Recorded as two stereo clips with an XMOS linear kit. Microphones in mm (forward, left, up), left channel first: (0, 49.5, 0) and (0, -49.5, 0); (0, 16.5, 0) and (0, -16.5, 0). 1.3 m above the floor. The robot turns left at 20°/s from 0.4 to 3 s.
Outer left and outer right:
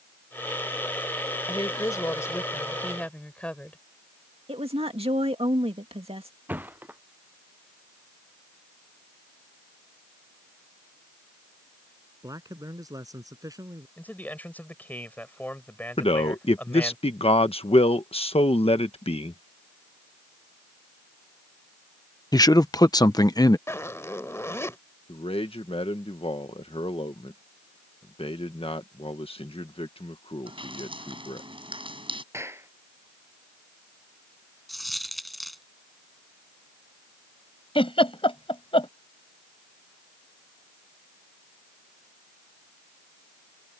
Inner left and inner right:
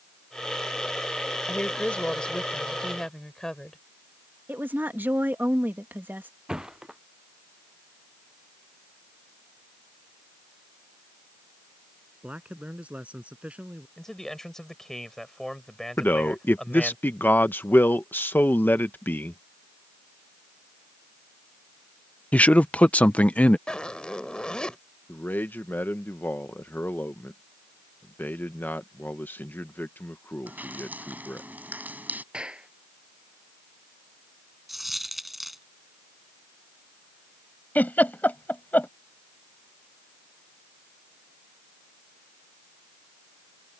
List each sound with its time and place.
1.5 s a woman speaking: 45° left; by 3.8 s 15° left
4.5 s a woman speaking: 80° right
6.5 s a thud: 20° right (ahead or behind)
12.2 s a man speaking: 35° right (ahead or behind)
14.0 s a man speaking: 15° left (ahead or behind)
16.0 s a man speaking: 80° left
22.3 s a man speaking: 40° left (ahead or behind)
23.7 s a zipper: 30° left (ahead or behind)
25.1 s a man speaking: 70° left (ahead or behind)
30.5 s dripping: 60° right (ahead or behind)
32.3 s a clap: 25° right (ahead or behind)
34.7 s a dropped coin: centre (ahead or behind)
37.8 s a giggle: 65° left (ahead or behind)